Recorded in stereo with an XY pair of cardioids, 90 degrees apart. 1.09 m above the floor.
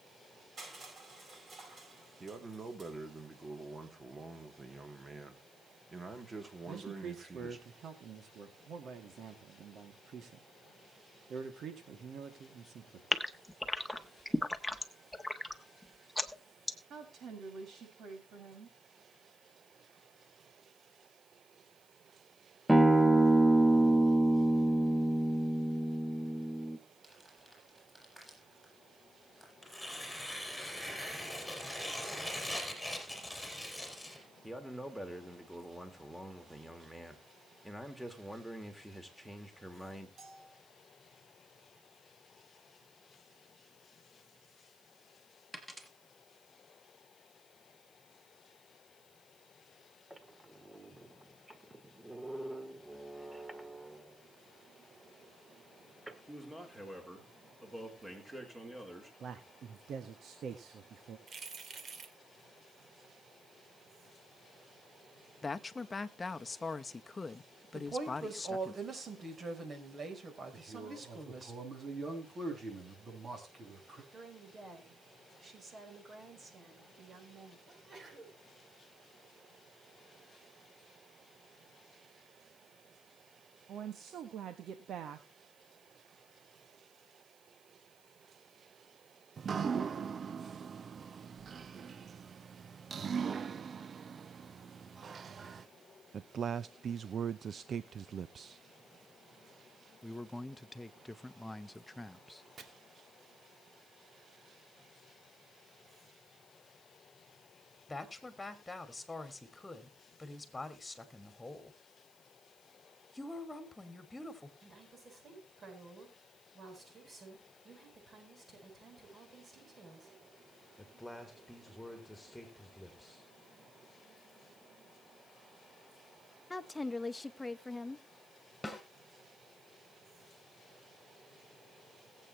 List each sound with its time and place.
0.6 s crushing: 45° right, 9 m
2.2 s a man speaking: 30° right, 3 m
6.7 s a man speaking: 65° right, 2.5 m
13.1 s a gasp: 10° left, 1.3 m
16.9 s a woman speaking: 70° right, 6.5 m
22.7 s a guitar: 5° right, 1.4 m
27.0 s crumpling: straight ahead, 9.5 m
29.6 s tearing paper: 5° left, 4.5 m
34.4 s a man speaking: straight ahead, 3 m
40.2 s a bell: 70° right, 3 m
45.5 s a dropped coin: 5° right, 3 m
50.1 s a squeak: 10° right, 1.6 m
56.3 s a man speaking: 15° right, 4 m
59.2 s a man speaking: 65° right, 1.6 m
61.3 s keys jangling: 50° right, 2.5 m
65.4 s a woman speaking: 30° left, 0.9 m
67.7 s a woman speaking: 40° right, 4.5 m
70.5 s a man speaking: 40° right, 6.5 m
74.1 s a woman speaking: 45° right, 5 m
77.7 s a sneeze: 45° right, 9 m
83.7 s a woman speaking: 70° right, 1.4 m
89.4 s dripping: 45° right, 0.6 m
96.1 s a man speaking: 55° right, 0.5 m
100.0 s a man speaking: 15° left, 0.9 m
102.6 s chopping: 55° right, 2.5 m
107.9 s a woman speaking: 20° left, 3 m
114.6 s a woman speaking: 40° right, 9.5 m
120.8 s a man speaking: 10° left, 3.5 m
126.5 s a woman speaking: 20° left, 1.2 m
128.6 s a snare drum: 15° left, 3.5 m